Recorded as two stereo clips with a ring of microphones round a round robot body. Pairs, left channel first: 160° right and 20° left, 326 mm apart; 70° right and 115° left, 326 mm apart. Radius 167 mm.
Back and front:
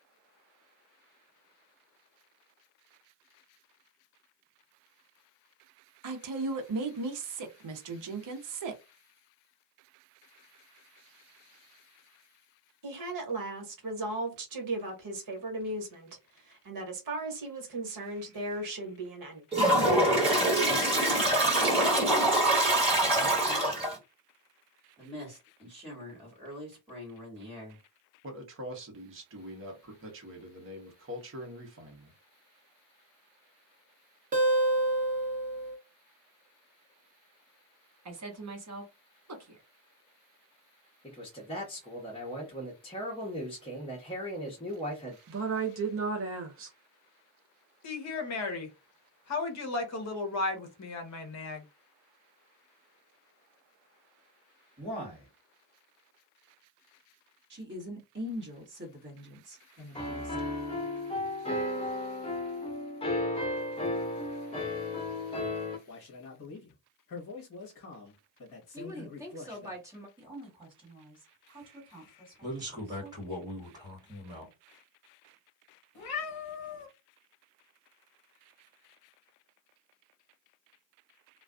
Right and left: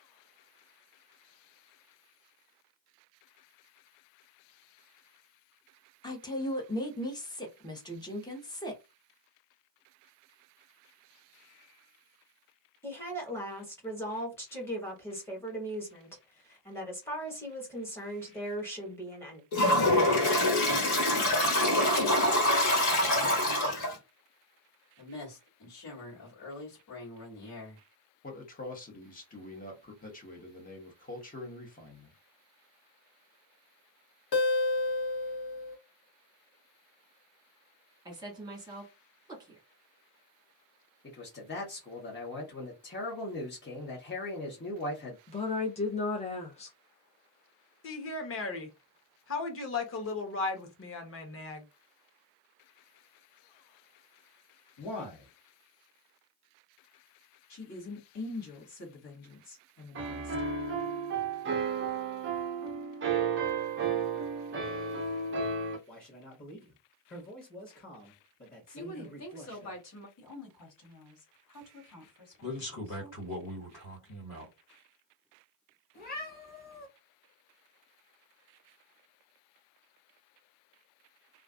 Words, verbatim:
I tell you, it made me sick, Mister Jenkins, sick. He had at last resolved to give up his favorite amusement, and that as far as he was concerned, there should be an end. The mist and shimmer of early spring were in the air. What atrocities do we not perpetuate in the name of culture and refinement? I said to myself, look here. It was to that school that I went when the terrible news came that Harry and his new wife had... But I did not ask. See here, Mary. How would you like a little ride with me on my nag? Why? She is an angel, said the Vengeance, and embraced her. Why should I not believe you? Her voice was calm, but that seemed to reflect. You wouldn't think so by tomorrow. The only question was how to account for his. Let us go back to what we were talking about.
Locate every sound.
6.0 s a woman speaking: 10° left, 0.7 m
12.8 s a woman speaking: 15° left, 1.2 m
19.5 s a toilet flushing: 50° right, 1.5 m
25.0 s a man speaking: 45° right, 1.5 m
28.2 s a man speaking: 10° right, 0.9 m
34.3 s a guitar: 45° right, 0.8 m
38.0 s a woman speaking: 40° left, 1.2 m
41.0 s a man speaking: 95° right, 0.9 m
45.3 s a woman speaking: 5° right, 0.6 m
47.8 s a woman speaking: 120° right, 0.9 m
54.8 s a man speaking: 50° right, 1.9 m
57.5 s a woman speaking: 35° right, 1.5 m
60.0 s a piano: 140° left, 0.6 m
65.9 s a man speaking: 125° right, 1.0 m
68.7 s a woman speaking: 55° right, 1.2 m
70.2 s a woman speaking: 50° right, 1.8 m
72.4 s a man speaking: 55° right, 1.6 m
76.0 s a cat meowing: 130° right, 0.8 m